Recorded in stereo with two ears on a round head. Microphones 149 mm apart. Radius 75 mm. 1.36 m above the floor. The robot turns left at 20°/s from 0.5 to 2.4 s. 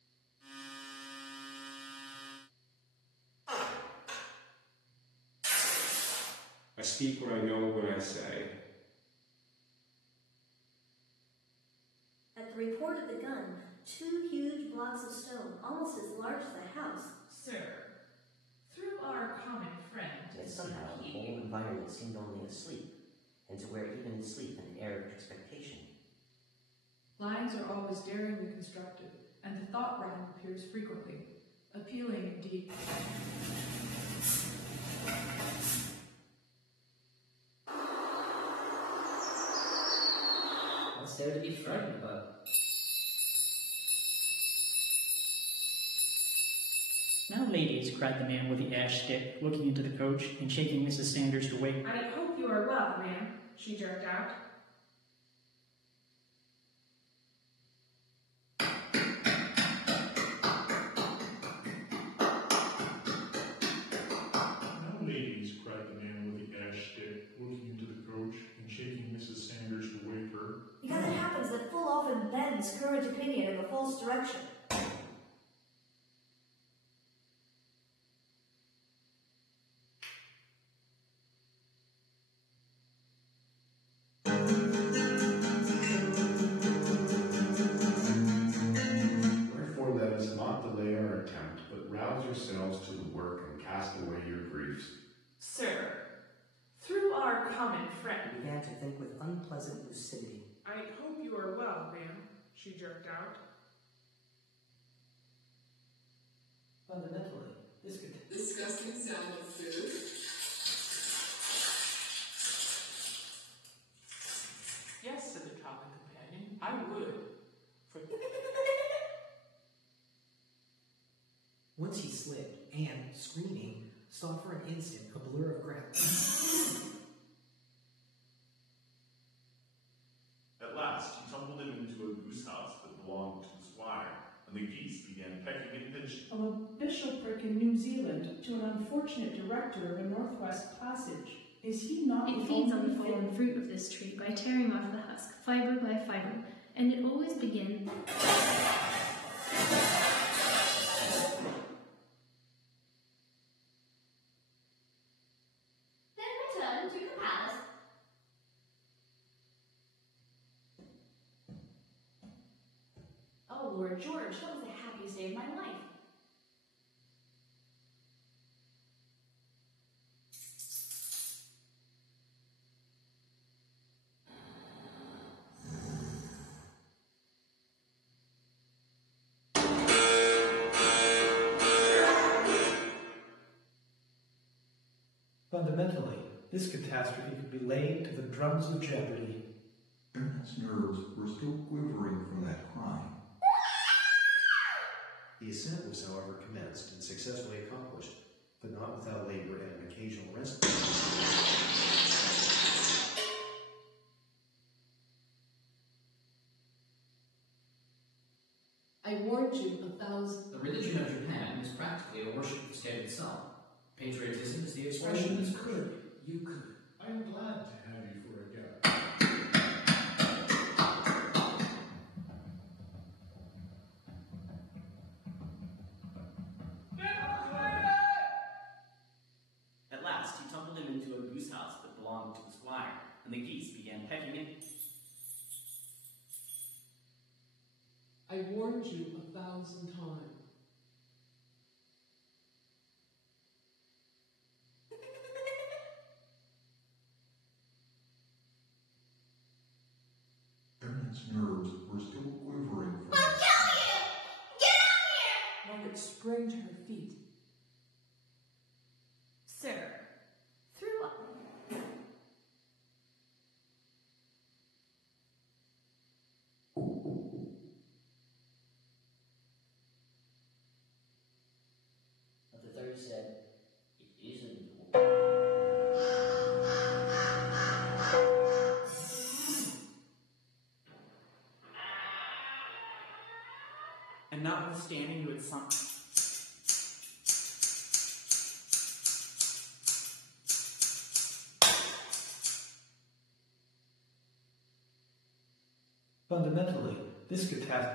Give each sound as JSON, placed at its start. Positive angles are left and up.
{"t": 3.5, "sound": "a squeak", "side_deg": 5, "distance_m": 0.7}
{"t": 5.4, "sound": "tearing paper", "side_deg": -20, "distance_m": 2.0}
{"t": 6.8, "sound": "a man speaking", "side_deg": -60, "distance_m": 1.1}
{"t": 12.4, "sound": "a woman speaking", "side_deg": -15, "distance_m": 1.4}
{"t": 17.3, "sound": "a woman speaking", "side_deg": 75, "distance_m": 1.0}
{"t": 20.3, "sound": "a man speaking", "side_deg": -5, "distance_m": 0.9}
{"t": 27.2, "sound": "a woman speaking", "side_deg": 75, "distance_m": 0.9}
{"t": 32.7, "sound": "writing", "side_deg": -10, "distance_m": 1.0}
{"t": 37.7, "sound": "a bird", "side_deg": 50, "distance_m": 1.5}
{"t": 41.0, "sound": "a man speaking", "side_deg": 30, "distance_m": 1.7}
{"t": 42.5, "sound": "a bell", "side_deg": 0, "distance_m": 1.4}
{"t": 47.3, "sound": "a man speaking", "side_deg": -55, "distance_m": 0.5}
{"t": 51.8, "sound": "a woman speaking", "side_deg": 65, "distance_m": 1.1}
{"t": 58.6, "sound": "a clap", "side_deg": -40, "distance_m": 1.5}
{"t": 64.8, "sound": "a man speaking", "side_deg": 45, "distance_m": 1.2}
{"t": 70.8, "sound": "a woman speaking", "side_deg": -25, "distance_m": 1.8}
{"t": 74.7, "sound": "a thud", "side_deg": -5, "distance_m": 1.2}
{"t": 80.0, "sound": "a finger snap", "side_deg": 80, "distance_m": 1.3}
{"t": 84.2, "sound": "a guitar", "side_deg": 40, "distance_m": 1.0}
{"t": 89.5, "sound": "a man speaking", "side_deg": 10, "distance_m": 1.9}
{"t": 95.4, "sound": "a woman speaking", "side_deg": 15, "distance_m": 1.3}
{"t": 98.2, "sound": "a man speaking", "side_deg": 15, "distance_m": 0.6}
{"t": 100.7, "sound": "a woman speaking", "side_deg": 60, "distance_m": 0.6}
{"t": 106.9, "sound": "a man speaking", "side_deg": 20, "distance_m": 1.4}
{"t": 108.3, "sound": "crumpling", "side_deg": 50, "distance_m": 1.9}
{"t": 115.0, "sound": "a woman speaking", "side_deg": 5, "distance_m": 0.9}
{"t": 118.1, "sound": "laughter", "side_deg": 50, "distance_m": 1.3}
{"t": 121.8, "sound": "a man speaking", "side_deg": -80, "distance_m": 0.5}
{"t": 125.9, "sound": "a zipper", "side_deg": 55, "distance_m": 1.9}
{"t": 130.6, "sound": "a man speaking", "side_deg": 10, "distance_m": 1.7}
{"t": 136.3, "sound": "a woman speaking", "side_deg": 40, "distance_m": 0.9}
{"t": 142.3, "sound": "a woman speaking", "side_deg": 80, "distance_m": 0.5}
{"t": 147.9, "sound": "dishes clattering", "side_deg": 0, "distance_m": 1.9}
{"t": 151.4, "sound": "a thud", "side_deg": -20, "distance_m": 1.1}
{"t": 156.2, "sound": "a woman speaking", "side_deg": 75, "distance_m": 1.1}
{"t": 160.8, "sound": "footsteps", "side_deg": -15, "distance_m": 2.0}
{"t": 163.5, "sound": "a woman speaking", "side_deg": -10, "distance_m": 1.5}
{"t": 170.3, "sound": "a dropped coin", "side_deg": -30, "distance_m": 1.3}
{"t": 174.3, "sound": "snoring", "side_deg": -50, "distance_m": 0.6}
{"t": 179.6, "sound": "an alarm", "side_deg": -45, "distance_m": 0.6}
{"t": 185.5, "sound": "a man speaking", "side_deg": 50, "distance_m": 0.8}
{"t": 190.1, "sound": "a man speaking", "side_deg": 70, "distance_m": 0.7}
{"t": 193.4, "sound": "a baby crying", "side_deg": -15, "distance_m": 0.6}
{"t": 195.4, "sound": "a man speaking", "side_deg": 45, "distance_m": 0.8}
{"t": 200.6, "sound": "frying", "side_deg": 30, "distance_m": 0.9}
{"t": 203.2, "sound": "a bell", "side_deg": 0, "distance_m": 0.8}
{"t": 209.0, "sound": "a woman speaking", "side_deg": 85, "distance_m": 1.0}
{"t": 210.5, "sound": "a man speaking", "side_deg": 70, "distance_m": 1.3}
{"t": 215.0, "sound": "a woman speaking", "side_deg": 80, "distance_m": 0.8}
{"t": 217.0, "sound": "a man speaking", "side_deg": 55, "distance_m": 1.2}
{"t": 218.8, "sound": "a clap", "side_deg": 60, "distance_m": 1.2}
{"t": 221.9, "sound": "typing on a keyboard", "side_deg": 30, "distance_m": 0.9}
{"t": 227.0, "sound": "a shout", "side_deg": 55, "distance_m": 1.8}
{"t": 229.9, "sound": "a man speaking", "side_deg": -60, "distance_m": 0.8}
{"t": 234.6, "sound": "keys jangling", "side_deg": -50, "distance_m": 1.2}
{"t": 238.3, "sound": "a woman speaking", "side_deg": 25, "distance_m": 0.8}
{"t": 244.9, "sound": "laughter", "side_deg": 50, "distance_m": 0.6}
{"t": 250.8, "sound": "a man speaking", "side_deg": -40, "distance_m": 1.5}
{"t": 253.1, "sound": "a shout", "side_deg": 80, "distance_m": 1.1}
{"t": 255.6, "sound": "a woman speaking", "side_deg": -20, "distance_m": 0.5}
{"t": 259.5, "sound": "a woman speaking", "side_deg": -10, "distance_m": 0.5}
{"t": 261.2, "sound": "a drawer", "side_deg": 55, "distance_m": 1.7}
{"t": 266.8, "sound": "knocking", "side_deg": 10, "distance_m": 1.3}
{"t": 272.5, "sound": "a man speaking", "side_deg": 35, "distance_m": 1.2}
{"t": 274.9, "sound": "a bell", "side_deg": 50, "distance_m": 0.6}
{"t": 278.8, "sound": "a zipper", "side_deg": 75, "distance_m": 0.9}
{"t": 280.9, "sound": "a squeak", "side_deg": 50, "distance_m": 0.8}
{"t": 284.3, "sound": "a woman speaking", "side_deg": 25, "distance_m": 0.5}
{"t": 285.7, "sound": "scissors", "side_deg": 40, "distance_m": 0.6}
{"t": 291.6, "sound": "breaking glass", "side_deg": -25, "distance_m": 1.2}
{"t": 296.3, "sound": "a man speaking", "side_deg": 40, "distance_m": 0.7}